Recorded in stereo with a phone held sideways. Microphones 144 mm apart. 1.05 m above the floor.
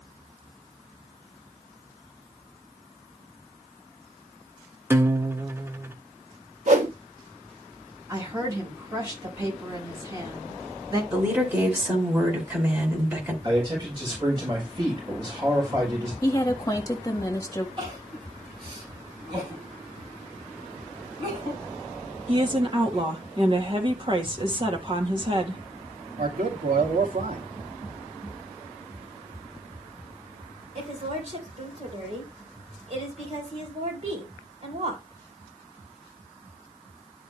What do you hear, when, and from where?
4.9 s a guitar: 15° right (ahead or behind), 0.6 m
6.7 s a whoosh: 60° right (ahead or behind), 1.3 m
8.1 s a woman speaking: 20° right (ahead or behind), 6 m
11.1 s a woman speaking: 15° right (ahead or behind), 3 m
13.4 s a man speaking: 30° right (ahead or behind), 4.5 m
16.2 s a woman speaking: 25° left (ahead or behind), 1.6 m
17.8 s crying: 35° right (ahead or behind), 4.5 m
22.3 s a woman speaking: 35° right (ahead or behind), 1.5 m
26.2 s a man speaking: 80° right, 2.5 m
30.8 s a woman speaking: 50° right (ahead or behind), 4 m